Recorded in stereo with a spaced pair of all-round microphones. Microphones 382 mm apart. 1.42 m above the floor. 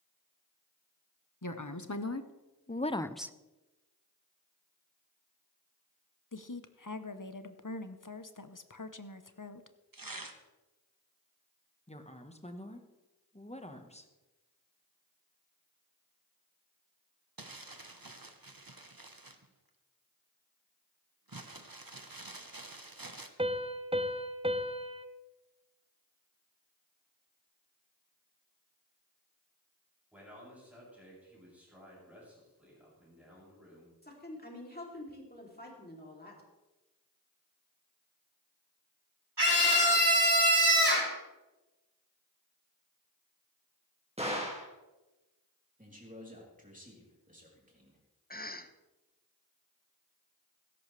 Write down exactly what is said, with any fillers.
Your arms, my lord? What arms? The heat aggravated a burning thirst that was parching her throat. Your arms, my lord? What arms? When on the subject, he would stride restlessly up and down the room. Sucking, I mean helping people and fighting and all that. Then she rose up to receive the Serpent King.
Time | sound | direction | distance
1.4 | a woman speaking | 55° left (ahead or behind) | 1.1 m
6.3 | a woman speaking | 55° left (ahead or behind) | 0.8 m
9.9 | tearing paper | 60° right (ahead or behind) | 1.0 m
11.9 | a woman speaking | 15° left (ahead or behind) | 1.2 m
17.4 | crumpling | 60° right (ahead or behind) | 1.0 m
23.4 | a piano | 15° right (ahead or behind) | 0.6 m
30.1 | a man speaking | 5° right (ahead or behind) | 7.5 m
34.0 | a woman speaking | 25° left (ahead or behind) | 3 m
39.4 | a scream | 85° right | 5.5 m
44.2 | a gunshot | 15° right (ahead or behind) | 2 m
45.8 | a man speaking | 20° right (ahead or behind) | 3.5 m
48.3 | a cough | 25° left (ahead or behind) | 0.9 m